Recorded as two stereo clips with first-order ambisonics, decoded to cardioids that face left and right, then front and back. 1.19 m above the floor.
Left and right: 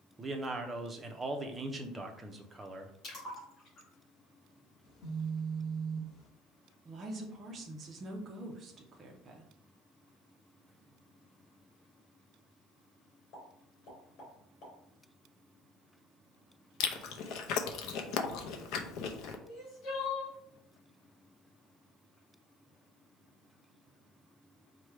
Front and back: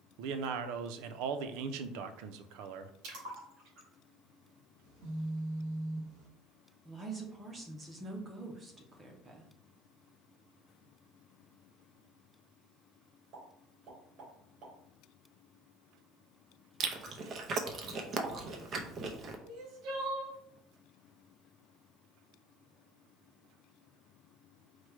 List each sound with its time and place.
0.2 s a man speaking: 165° right, 0.5 m
3.0 s a splash: 155° left, 2 m
4.8 s a phone buzzing: 145° left, 1.3 m
6.8 s a woman speaking: 125° right, 0.6 m
13.3 s a pop: 135° left, 2 m
16.8 s chewing: 125° left, 0.6 m
19.4 s crying: 145° left, 1.0 m